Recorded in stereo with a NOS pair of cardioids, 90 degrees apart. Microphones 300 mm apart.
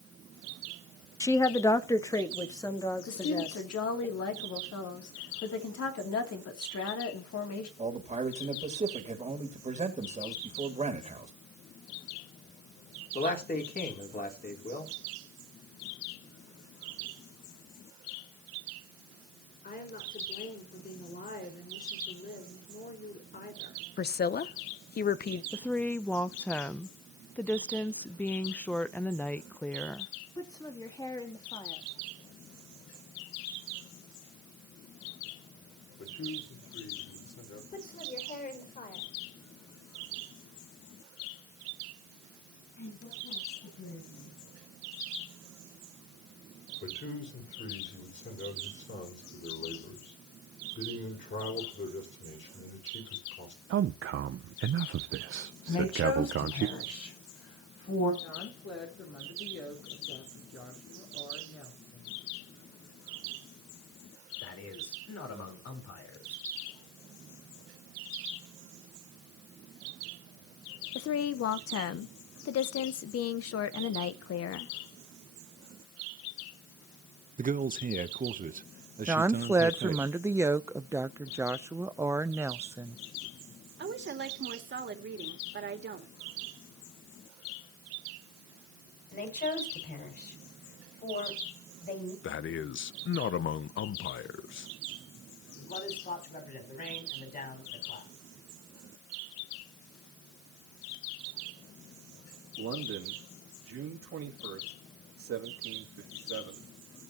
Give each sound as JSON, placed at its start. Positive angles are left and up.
{"t": 1.2, "sound": "a woman speaking", "azimuth_deg": 10, "distance_m": 0.6}
{"t": 3.1, "sound": "a woman speaking", "azimuth_deg": 60, "distance_m": 3.0}
{"t": 7.8, "sound": "a man speaking", "azimuth_deg": -20, "distance_m": 2.5}
{"t": 13.2, "sound": "a man speaking", "azimuth_deg": 35, "distance_m": 3.0}
{"t": 19.6, "sound": "a woman speaking", "azimuth_deg": 35, "distance_m": 5.5}
{"t": 24.0, "sound": "a woman speaking", "azimuth_deg": 35, "distance_m": 0.7}
{"t": 25.5, "sound": "a woman speaking", "azimuth_deg": 5, "distance_m": 0.6}
{"t": 30.4, "sound": "a woman speaking", "azimuth_deg": 15, "distance_m": 2.5}
{"t": 36.0, "sound": "a man speaking", "azimuth_deg": 50, "distance_m": 4.5}
{"t": 37.7, "sound": "a woman speaking", "azimuth_deg": 30, "distance_m": 4.5}
{"t": 42.8, "sound": "a woman speaking", "azimuth_deg": 45, "distance_m": 8.0}
{"t": 46.8, "sound": "a man speaking", "azimuth_deg": 45, "distance_m": 5.5}
{"t": 53.7, "sound": "a man speaking", "azimuth_deg": -50, "distance_m": 0.7}
{"t": 55.7, "sound": "a woman speaking", "azimuth_deg": 60, "distance_m": 6.5}
{"t": 58.2, "sound": "a woman speaking", "azimuth_deg": 60, "distance_m": 3.5}
{"t": 64.4, "sound": "a man speaking", "azimuth_deg": 65, "distance_m": 4.0}
{"t": 71.0, "sound": "a woman speaking", "azimuth_deg": 60, "distance_m": 1.0}
{"t": 77.4, "sound": "a man speaking", "azimuth_deg": -30, "distance_m": 0.8}
{"t": 79.1, "sound": "a woman speaking", "azimuth_deg": -10, "distance_m": 0.6}
{"t": 83.8, "sound": "a woman speaking", "azimuth_deg": -40, "distance_m": 2.0}
{"t": 89.1, "sound": "a woman speaking", "azimuth_deg": 35, "distance_m": 5.5}
{"t": 92.2, "sound": "a man speaking", "azimuth_deg": 45, "distance_m": 0.6}
{"t": 95.6, "sound": "a man speaking", "azimuth_deg": 35, "distance_m": 5.0}
{"t": 102.6, "sound": "a man speaking", "azimuth_deg": -65, "distance_m": 2.0}